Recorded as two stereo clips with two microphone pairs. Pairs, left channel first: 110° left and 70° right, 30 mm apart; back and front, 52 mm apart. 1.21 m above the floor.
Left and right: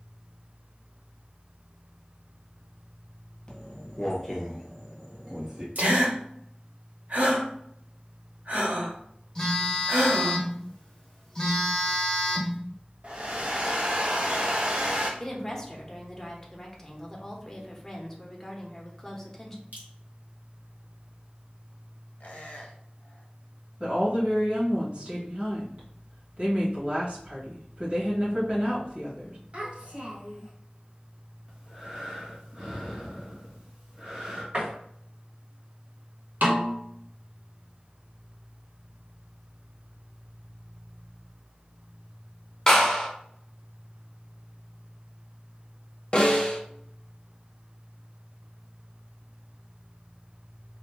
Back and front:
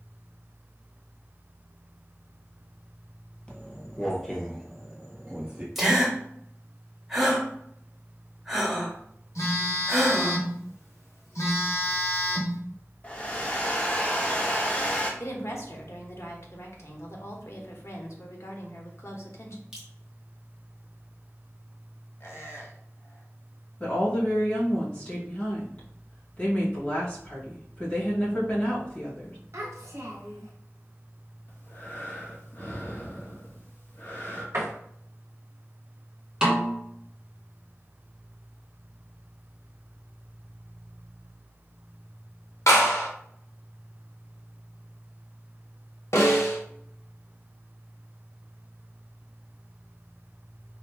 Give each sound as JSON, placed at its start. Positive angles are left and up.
{"t": 3.5, "sound": "footsteps", "azimuth_deg": 140, "distance_m": 1.3}
{"t": 5.8, "sound": "a gasp", "azimuth_deg": -90, "distance_m": 2.0}
{"t": 9.3, "sound": "a phone buzzing", "azimuth_deg": -175, "distance_m": 1.3}
{"t": 13.0, "sound": "a hair dryer", "azimuth_deg": -120, "distance_m": 0.8}
{"t": 15.2, "sound": "a woman speaking", "azimuth_deg": -170, "distance_m": 1.0}
{"t": 19.7, "sound": "dripping", "azimuth_deg": -75, "distance_m": 1.7}
{"t": 22.2, "sound": "a squeak", "azimuth_deg": 150, "distance_m": 0.9}
{"t": 23.8, "sound": "a woman speaking", "azimuth_deg": -115, "distance_m": 2.0}
{"t": 29.5, "sound": "a child speaking", "azimuth_deg": -15, "distance_m": 1.3}
{"t": 31.5, "sound": "breathing", "azimuth_deg": -135, "distance_m": 1.3}
{"t": 34.5, "sound": "a door slam", "azimuth_deg": -15, "distance_m": 1.3}
{"t": 36.4, "sound": "a snare drum", "azimuth_deg": -75, "distance_m": 1.3}
{"t": 42.7, "sound": "a clap", "azimuth_deg": -175, "distance_m": 1.2}
{"t": 46.1, "sound": "a snare drum", "azimuth_deg": 170, "distance_m": 1.1}